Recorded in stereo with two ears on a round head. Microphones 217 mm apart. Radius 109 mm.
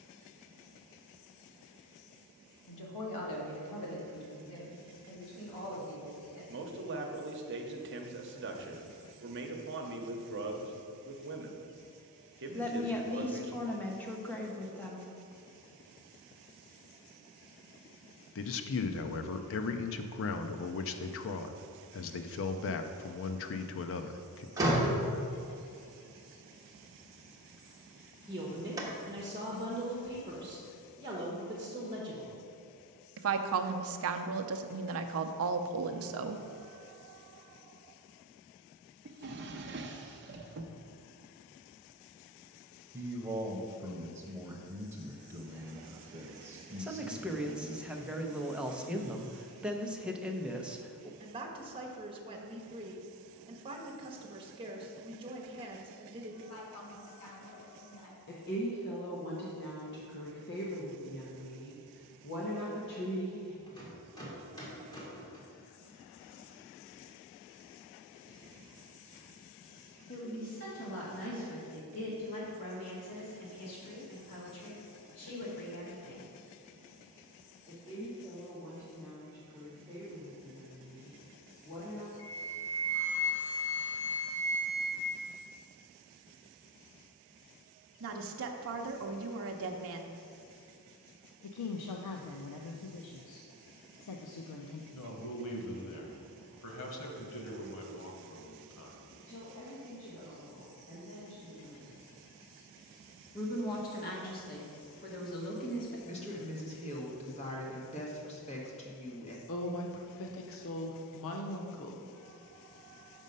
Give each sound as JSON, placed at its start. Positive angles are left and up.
{"t": 2.7, "sound": "a woman speaking", "side_deg": 75, "distance_m": 1.3}
{"t": 6.5, "sound": "a man speaking", "side_deg": -45, "distance_m": 0.9}
{"t": 12.5, "sound": "a woman speaking", "side_deg": 5, "distance_m": 1.1}
{"t": 18.4, "sound": "a man speaking", "side_deg": 55, "distance_m": 0.5}
{"t": 24.6, "sound": "a door slam", "side_deg": -15, "distance_m": 1.1}
{"t": 28.3, "sound": "a woman speaking", "side_deg": -15, "distance_m": 1.2}
{"t": 33.2, "sound": "a woman speaking", "side_deg": -60, "distance_m": 0.6}
{"t": 39.0, "sound": "a drawer", "side_deg": -45, "distance_m": 0.6}
{"t": 42.9, "sound": "a man speaking", "side_deg": -10, "distance_m": 0.6}
{"t": 46.8, "sound": "a man speaking", "side_deg": -5, "distance_m": 0.7}
{"t": 51.2, "sound": "a woman speaking", "side_deg": -20, "distance_m": 1.2}
{"t": 56.4, "sound": "a woman speaking", "side_deg": 65, "distance_m": 1.5}
{"t": 58.3, "sound": "a woman speaking", "side_deg": 45, "distance_m": 1.0}
{"t": 63.7, "sound": "a rattle", "side_deg": 15, "distance_m": 1.9}
{"t": 70.1, "sound": "a woman speaking", "side_deg": 55, "distance_m": 2.0}
{"t": 72.2, "sound": "a woman speaking", "side_deg": 85, "distance_m": 2.5}
{"t": 77.7, "sound": "a woman speaking", "side_deg": 15, "distance_m": 2.5}
{"t": 82.2, "sound": "a flute", "side_deg": 85, "distance_m": 2.5}
{"t": 88.0, "sound": "a woman speaking", "side_deg": -55, "distance_m": 0.7}
{"t": 91.4, "sound": "a woman speaking", "side_deg": 85, "distance_m": 0.6}
{"t": 94.9, "sound": "a man speaking", "side_deg": 55, "distance_m": 1.3}
{"t": 99.2, "sound": "a woman speaking", "side_deg": 50, "distance_m": 1.8}
{"t": 103.3, "sound": "a woman speaking", "side_deg": 35, "distance_m": 1.7}
{"t": 106.1, "sound": "a woman speaking", "side_deg": 25, "distance_m": 1.5}
{"t": 109.5, "sound": "a woman speaking", "side_deg": 50, "distance_m": 0.7}